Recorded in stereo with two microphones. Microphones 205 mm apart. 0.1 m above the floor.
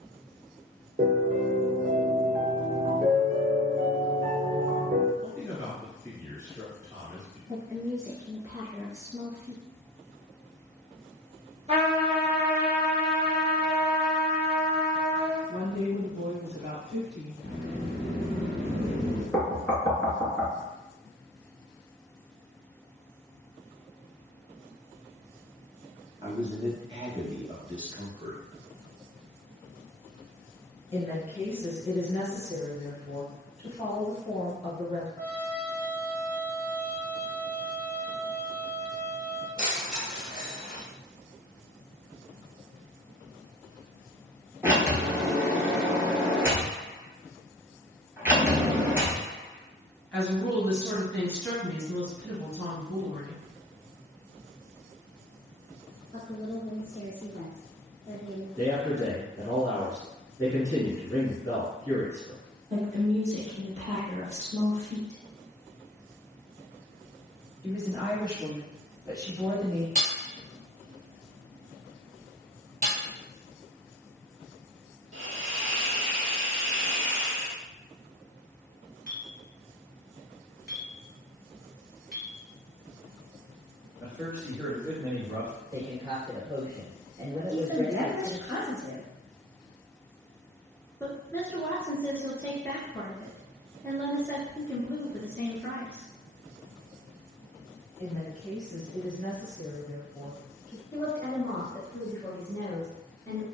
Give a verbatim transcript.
Holding a goblet figure struck Thomas with the music and patter of small feet. One day when the boy was about fifteen, I was in an agony of discomfort. In many cases, it is necessary, therefore, to follow the form of the rhythm. As a rule, this sort of thing struck me as the most pitiful tomfoolery. Up the little wooden stairs he went. Day after day, at all hours, they continued to ring the bell furiously. Like the music and the patter of small feet. She was an Irish woman, but she bore the name. At first, he heard a good many rough. They concocted a potion, and when it was ready, that was positive. But Mister Watson says he'll take that part of it, and let us have pink and blue for the same price. In many cases, it is necessary, therefore, to look at a moth that flew before his nose, and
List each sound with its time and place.
1.0 s a piano: 45° right (ahead or behind), 0.9 m
5.2 s a man speaking: 15° left (ahead or behind), 1.5 m
7.5 s a woman speaking: 15° right (ahead or behind), 1.3 m
11.7 s a trumpet: 30° right (ahead or behind), 1.3 m
15.5 s a woman speaking: 30° right (ahead or behind), 1.4 m
17.4 s a sliding door: 25° left (ahead or behind), 1.5 m
19.3 s knocking: 5° left (ahead or behind), 0.7 m
26.2 s a man speaking: 25° right (ahead or behind), 1.2 m
30.9 s a woman speaking: 25° left (ahead or behind), 1.4 m
35.2 s a trumpet: 10° left (ahead or behind), 0.8 m
39.6 s keys jangling: 45° right (ahead or behind), 1.5 m
44.6 s a sliding door: 10° right (ahead or behind), 0.9 m
50.1 s a woman speaking: 5° left (ahead or behind), 1.3 m
56.1 s a woman speaking: 25° left (ahead or behind), 1.6 m
58.6 s a man speaking: 20° left (ahead or behind), 1.7 m
62.7 s a woman speaking: 35° right (ahead or behind), 1.4 m
67.6 s a woman speaking: 20° right (ahead or behind), 1.5 m
70.0 s hammering: 45° right (ahead or behind), 0.7 m
75.1 s a hiss: 80° right, 0.7 m
79.1 s a clink: 5° left (ahead or behind), 0.9 m
84.0 s a man speaking: 10° right (ahead or behind), 1.2 m
85.7 s a man speaking: 20° right (ahead or behind), 1.8 m
87.5 s a woman speaking: 15° right (ahead or behind), 1.3 m
91.0 s a woman speaking: 10° left (ahead or behind), 1.2 m
98.0 s a woman speaking: 20° left (ahead or behind), 1.5 m
100.9 s a woman speaking: 10° left (ahead or behind), 1.1 m